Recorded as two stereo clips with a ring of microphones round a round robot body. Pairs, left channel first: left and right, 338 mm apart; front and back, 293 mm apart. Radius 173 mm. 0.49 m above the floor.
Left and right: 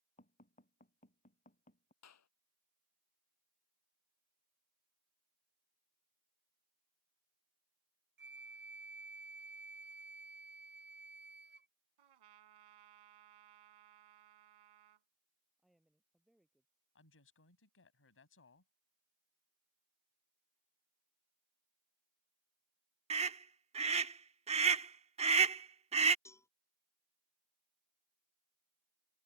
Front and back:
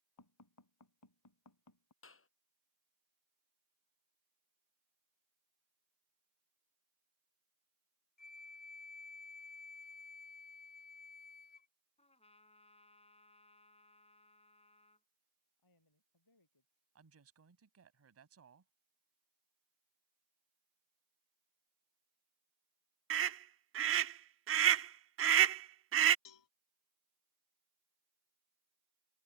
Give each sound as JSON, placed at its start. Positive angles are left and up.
{"t": 0.2, "sound": "tapping", "azimuth_deg": 20}
{"t": 2.0, "sound": "a clap", "azimuth_deg": 45}
{"t": 8.2, "sound": "a flute", "azimuth_deg": -45}
{"t": 12.0, "sound": "a trumpet", "azimuth_deg": -75}
{"t": 15.6, "sound": "a woman speaking", "azimuth_deg": 0}
{"t": 16.9, "sound": "a woman speaking", "azimuth_deg": 145}
{"t": 23.1, "sound": "a scream", "azimuth_deg": -155}
{"t": 26.2, "sound": "a cowbell", "azimuth_deg": 10}